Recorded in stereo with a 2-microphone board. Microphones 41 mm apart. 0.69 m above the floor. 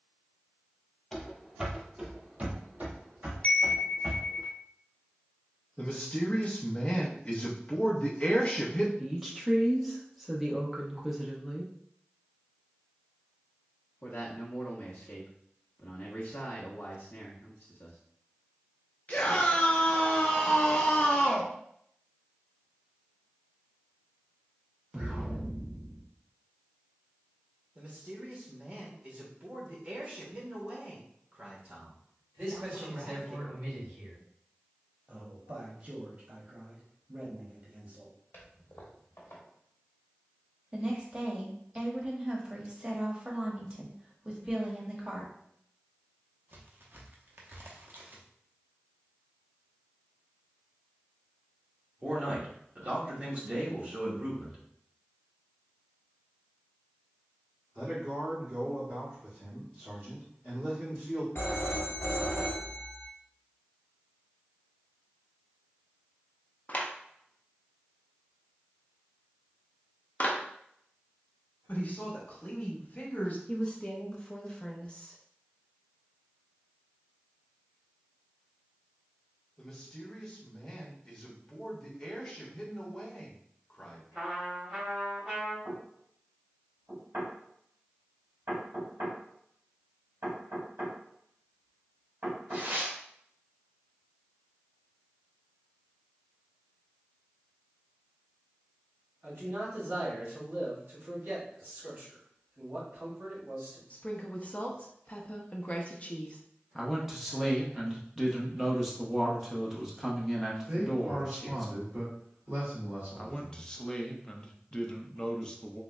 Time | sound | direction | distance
1.1 | running footsteps | 10° left (ahead or behind) | 1.0 m
3.4 | a chime | 35° left (ahead or behind) | 0.6 m
5.8 | a man speaking | 30° left (ahead or behind) | 0.6 m
9.0 | a woman speaking | 5° right (ahead or behind) | 0.8 m
14.0 | a man speaking | 45° left (ahead or behind) | 0.8 m
19.1 | a scream | 35° left (ahead or behind) | 0.7 m
24.9 | an explosion | 15° right (ahead or behind) | 1.5 m
27.8 | a man speaking | 35° right (ahead or behind) | 1.0 m
32.4 | a man speaking | 50° right (ahead or behind) | 1.9 m
35.1 | a man speaking | 35° right (ahead or behind) | 0.8 m
38.3 | a toilet flushing | 70° left (ahead or behind) | 1.0 m
40.7 | a woman speaking | 25° right (ahead or behind) | 0.8 m
46.5 | a crack | 55° right (ahead or behind) | 0.6 m
52.0 | a man speaking | 30° right (ahead or behind) | 1.3 m
57.8 | a man speaking | 40° right (ahead or behind) | 2.0 m
61.4 | a phone ringing | 65° left (ahead or behind) | 0.9 m
66.7 | a clap | 40° left (ahead or behind) | 0.5 m
71.7 | a woman speaking | 40° left (ahead or behind) | 0.9 m
73.5 | a woman speaking | 25° left (ahead or behind) | 0.6 m
79.6 | a man speaking | 10° left (ahead or behind) | 1.1 m
84.2 | a trumpet | 25° right (ahead or behind) | 1.8 m
85.7 | knocking | 65° right (ahead or behind) | 1.9 m
92.5 | tearing paper | 50° right (ahead or behind) | 0.6 m
99.2 | a man speaking | 55° right (ahead or behind) | 1.9 m
103.9 | a woman speaking | 35° left (ahead or behind) | 0.5 m
106.8 | a man speaking | 10° right (ahead or behind) | 0.7 m
110.7 | a man speaking | 50° right (ahead or behind) | 1.6 m
113.2 | a man speaking | 20° left (ahead or behind) | 0.5 m